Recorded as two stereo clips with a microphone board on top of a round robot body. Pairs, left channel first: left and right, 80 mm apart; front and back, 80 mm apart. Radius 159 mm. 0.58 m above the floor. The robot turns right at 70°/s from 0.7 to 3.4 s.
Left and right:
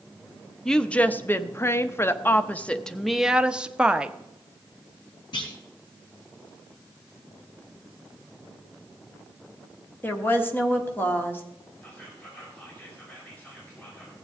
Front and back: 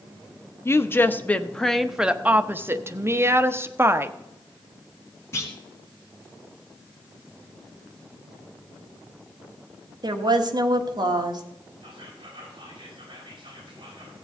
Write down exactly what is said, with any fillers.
You've just been praying for the opposite to me out of spite. There was no applause.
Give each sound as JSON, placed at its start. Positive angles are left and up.
{"t": 0.7, "sound": "a woman speaking", "azimuth_deg": 15, "distance_m": 1.0}
{"t": 5.3, "sound": "a clunk", "azimuth_deg": 60, "distance_m": 1.5}
{"t": 10.0, "sound": "a woman speaking", "azimuth_deg": 155, "distance_m": 1.7}
{"t": 11.8, "sound": "whispering", "azimuth_deg": 160, "distance_m": 4.0}